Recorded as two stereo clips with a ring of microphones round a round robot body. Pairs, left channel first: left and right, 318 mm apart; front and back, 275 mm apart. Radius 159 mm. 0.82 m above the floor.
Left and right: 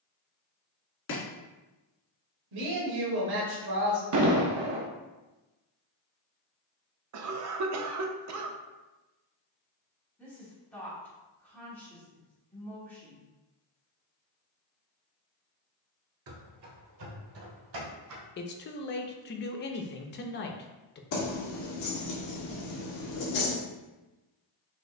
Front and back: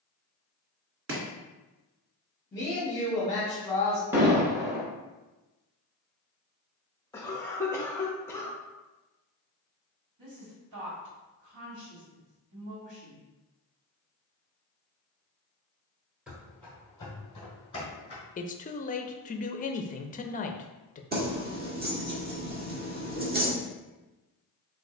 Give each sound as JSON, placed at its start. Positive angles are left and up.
{"t": 1.1, "sound": "chopping", "azimuth_deg": 140, "distance_m": 2.0}
{"t": 2.5, "sound": "a woman speaking", "azimuth_deg": -80, "distance_m": 1.7}
{"t": 4.1, "sound": "an explosion", "azimuth_deg": -100, "distance_m": 0.9}
{"t": 7.1, "sound": "a cough", "azimuth_deg": -80, "distance_m": 0.6}
{"t": 10.2, "sound": "a woman speaking", "azimuth_deg": 175, "distance_m": 1.8}
{"t": 16.3, "sound": "running footsteps", "azimuth_deg": -95, "distance_m": 1.0}
{"t": 18.4, "sound": "a man speaking", "azimuth_deg": 50, "distance_m": 0.5}
{"t": 21.1, "sound": "keys jangling", "azimuth_deg": 125, "distance_m": 1.4}